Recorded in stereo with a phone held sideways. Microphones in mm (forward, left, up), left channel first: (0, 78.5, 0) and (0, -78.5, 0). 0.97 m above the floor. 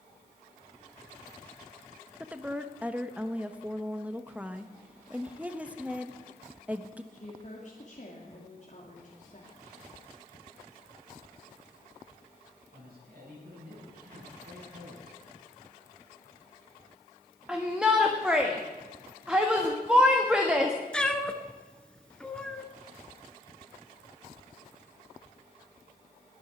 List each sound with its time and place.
2.2 s a woman speaking: 10° right (ahead or behind), 1.0 m
7.1 s a woman speaking: 50° left (ahead or behind), 2 m
12.7 s a man speaking: 65° right (ahead or behind), 8 m
17.5 s a shout: 5° right (ahead or behind), 1.5 m
20.9 s a cat meowing: 5° left (ahead or behind), 1.1 m